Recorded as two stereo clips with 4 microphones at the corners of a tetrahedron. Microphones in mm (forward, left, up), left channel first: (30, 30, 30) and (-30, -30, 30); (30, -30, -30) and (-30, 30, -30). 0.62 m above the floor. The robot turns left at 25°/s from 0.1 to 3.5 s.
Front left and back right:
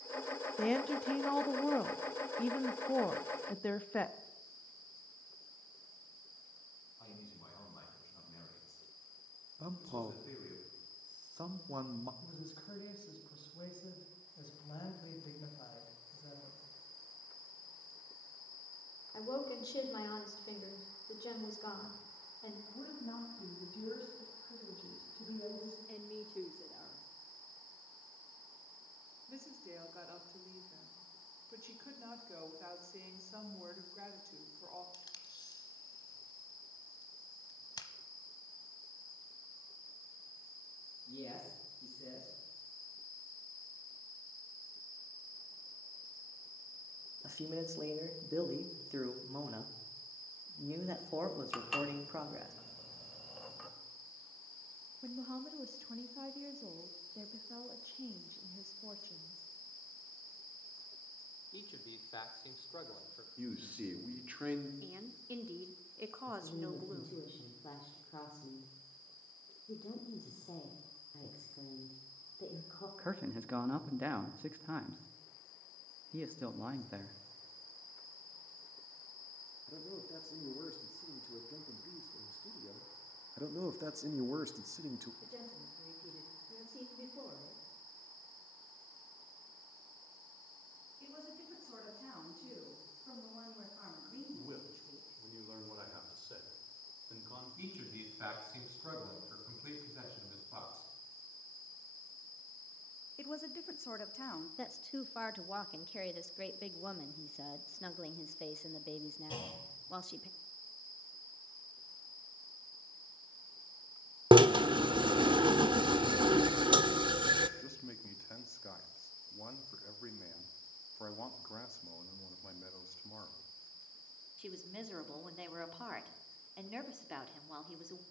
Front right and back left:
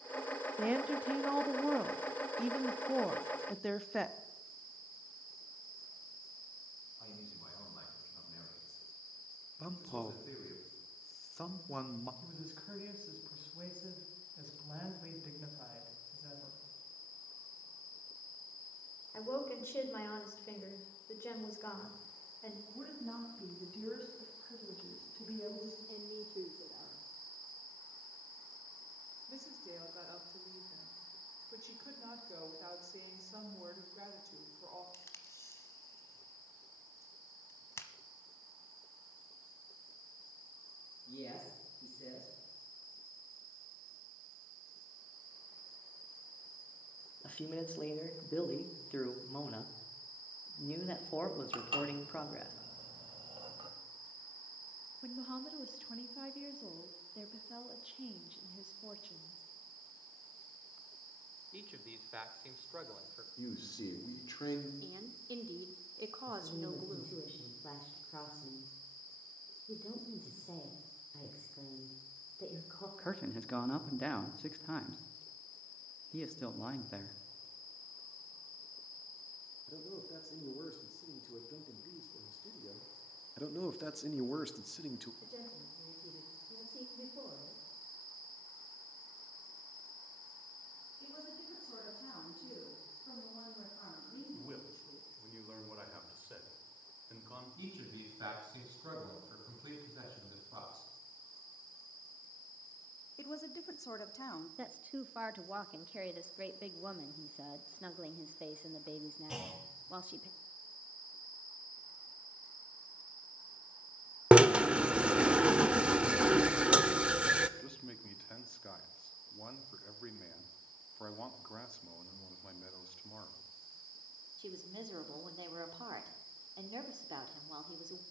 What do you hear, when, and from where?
0.6 s a woman speaking: 115° left, 0.6 m; by 4.2 s 40° left, 0.6 m
7.0 s a man speaking: straight ahead, 7 m
9.6 s a man speaking: 130° right, 0.9 m
12.2 s a woman speaking: 60° left, 4 m
19.1 s a woman speaking: 15° left, 2.5 m
22.7 s a woman speaking: 35° left, 5 m
25.9 s a woman speaking: 140° left, 1.2 m
29.3 s a woman speaking: 170° left, 2 m
34.9 s tape being pulled: 10° left, 1.1 m
41.1 s a man speaking: 5° left, 7.5 m
47.2 s a man speaking: 110° right, 1.4 m
51.5 s dishes clattering: 135° left, 1.6 m
55.0 s a woman speaking: 155° right, 1.2 m
61.5 s a man speaking: 65° left, 1.4 m
63.4 s a man speaking: 65° right, 1.8 m
64.8 s a woman speaking: 170° left, 1.1 m
66.3 s a woman speaking: 20° left, 1.5 m
73.0 s a man speaking: 115° right, 0.8 m
79.7 s a man speaking: 10° right, 1.3 m
83.4 s a man speaking: 135° right, 0.8 m
85.2 s a woman speaking: 170° left, 2 m
91.0 s a woman speaking: 75° right, 7.5 m
94.3 s a man speaking: 160° right, 2.5 m
97.6 s a man speaking: 170° left, 7 m
103.2 s a woman speaking: 10° right, 0.9 m
104.6 s a woman speaking: 120° left, 0.6 m
109.3 s a clunk: 55° left, 1.9 m
114.3 s a drill: 150° right, 0.5 m
117.6 s a man speaking: 25° left, 1.0 m
124.4 s a woman speaking: 145° left, 1.3 m